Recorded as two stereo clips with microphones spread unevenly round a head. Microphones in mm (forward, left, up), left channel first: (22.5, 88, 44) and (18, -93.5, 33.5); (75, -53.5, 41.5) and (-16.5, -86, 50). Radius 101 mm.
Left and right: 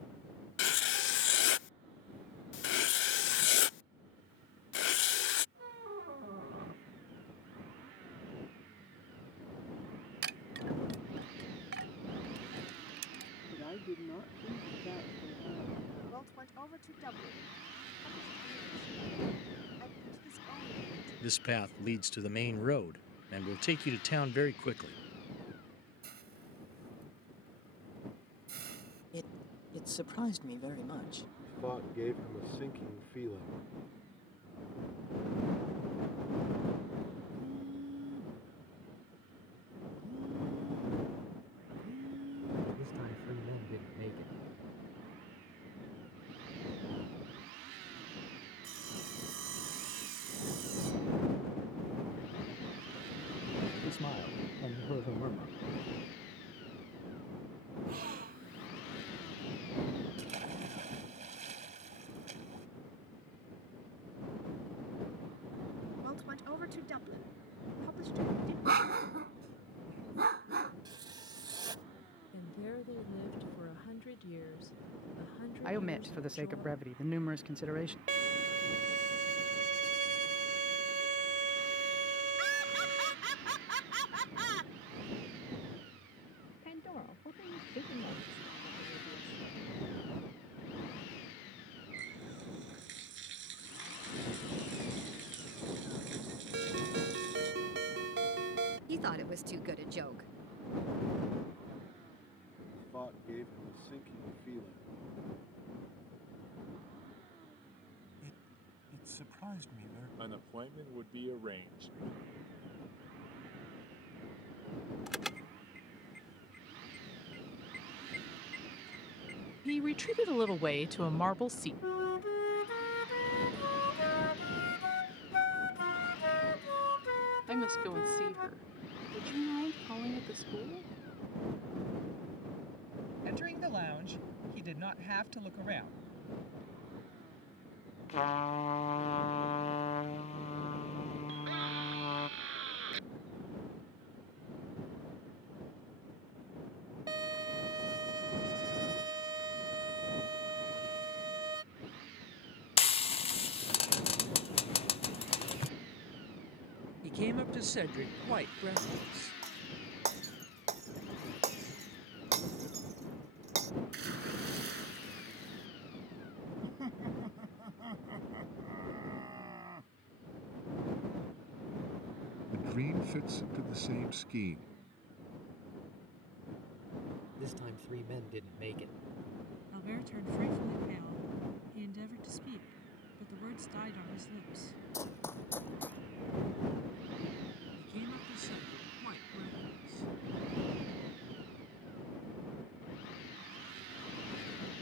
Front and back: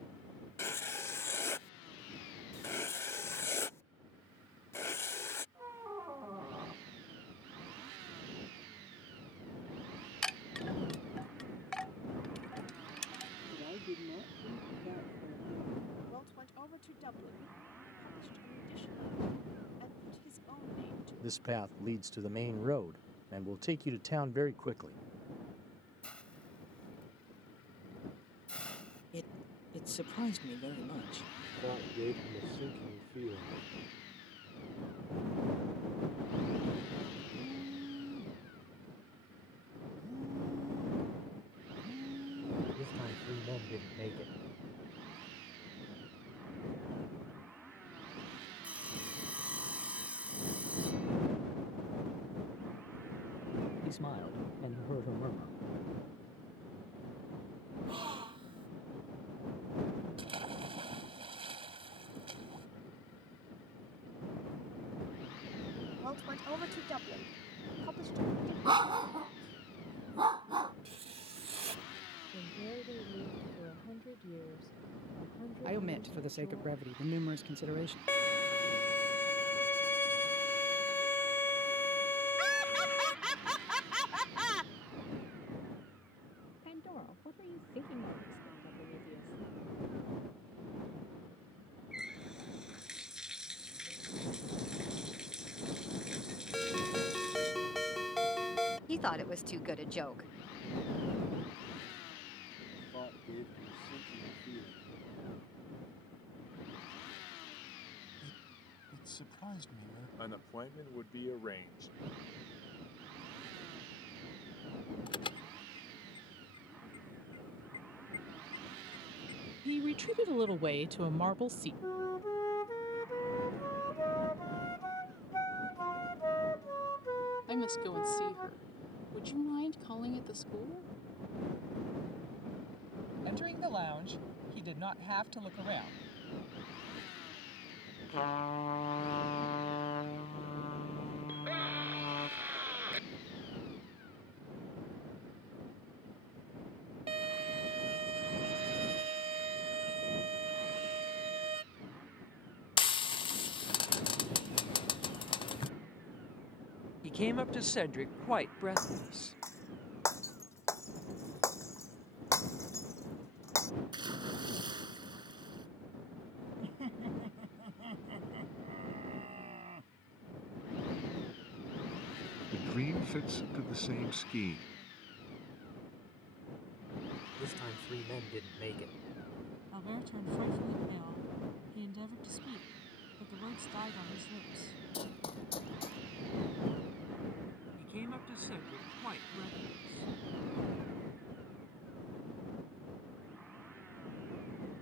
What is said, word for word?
Did not think that Welt went over to Dublin. I put this only. This path leads to the main road and will take you to town very quickly. It it surprised me very much. Thought gave him a sinking feeling. Didn't make it. He smiled and heard her murmur. Welt went over to Dublin. Published years. I omit, for the sake of brevity, the numerous considerations. Pandora, what are you thinking of? He thought it was too good a joke. Thought gave him a sinking feeling. It, it surprised me that an appointment would be arranged. He retreated a little way to a marble seat. I must go and see her. Would you mind calling at the school? Entering the lounge, he did not have to look around. He came up to Cedric quite breathless. The green fits into the same scheme. This time three men didn't make it. Albert turned frightfully pale. He endeavored to speak, but the words died on his lips. He came up to Cedric quite breathless.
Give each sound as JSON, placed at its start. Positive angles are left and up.
{"t": 0.6, "sound": "writing", "azimuth_deg": 85}
{"t": 5.5, "sound": "a squeak", "azimuth_deg": -115}
{"t": 10.2, "sound": "a chime", "azimuth_deg": -65}
{"t": 13.5, "sound": "a woman speaking", "azimuth_deg": 165}
{"t": 16.1, "sound": "a woman speaking", "azimuth_deg": 15}
{"t": 21.2, "sound": "a man speaking", "azimuth_deg": 130}
{"t": 26.0, "sound": "a hiss", "azimuth_deg": -60}
{"t": 29.1, "sound": "a man speaking", "azimuth_deg": 25}
{"t": 31.4, "sound": "a man speaking", "azimuth_deg": 170}
{"t": 37.3, "sound": "a phone buzzing", "azimuth_deg": -110}
{"t": 42.8, "sound": "a man speaking", "azimuth_deg": -95}
{"t": 48.6, "sound": "sawing", "azimuth_deg": -85}
{"t": 53.8, "sound": "a man speaking", "azimuth_deg": 30}
{"t": 57.9, "sound": "a gasp", "azimuth_deg": -135}
{"t": 60.2, "sound": "a splash", "azimuth_deg": -145}
{"t": 66.0, "sound": "a woman speaking", "azimuth_deg": -115}
{"t": 68.7, "sound": "a dog barking", "azimuth_deg": -130}
{"t": 70.8, "sound": "writing", "azimuth_deg": -160}
{"t": 72.3, "sound": "a woman speaking", "azimuth_deg": 80}
{"t": 75.6, "sound": "a man speaking", "azimuth_deg": -175}
{"t": 78.1, "sound": "a violin", "azimuth_deg": -45}
{"t": 82.4, "sound": "laughter", "azimuth_deg": -80}
{"t": 86.6, "sound": "a woman speaking", "azimuth_deg": 40}
{"t": 91.9, "sound": "a running tap", "azimuth_deg": -80}
{"t": 96.5, "sound": "a ringtone", "azimuth_deg": -70}
{"t": 98.9, "sound": "a woman speaking", "azimuth_deg": -60}
{"t": 102.8, "sound": "a man speaking", "azimuth_deg": 10}
{"t": 108.2, "sound": "a man speaking", "azimuth_deg": -15}
{"t": 110.2, "sound": "a man speaking", "azimuth_deg": -30}
{"t": 115.1, "sound": "an alarm", "azimuth_deg": -5}
{"t": 119.7, "sound": "a woman speaking", "azimuth_deg": 180}
{"t": 121.8, "sound": "a flute", "azimuth_deg": 95}
{"t": 127.5, "sound": "a woman speaking", "azimuth_deg": -10}
{"t": 133.2, "sound": "a woman speaking", "azimuth_deg": -140}
{"t": 138.1, "sound": "a trumpet", "azimuth_deg": 35}
{"t": 141.3, "sound": "a scream", "azimuth_deg": -95}
{"t": 147.1, "sound": "a violin", "azimuth_deg": -160}
{"t": 152.8, "sound": "frying", "azimuth_deg": 35}
{"t": 157.0, "sound": "a woman speaking", "azimuth_deg": -60}
{"t": 158.8, "sound": "breaking glass", "azimuth_deg": -40}
{"t": 163.9, "sound": "a splash", "azimuth_deg": -130}
{"t": 166.6, "sound": "laughter", "azimuth_deg": -160}
{"t": 172.5, "sound": "a man speaking", "azimuth_deg": -60}
{"t": 177.4, "sound": "a man speaking", "azimuth_deg": -45}
{"t": 179.7, "sound": "a woman speaking", "azimuth_deg": -135}
{"t": 184.9, "sound": "running footsteps", "azimuth_deg": 20}
{"t": 187.8, "sound": "a woman speaking", "azimuth_deg": -90}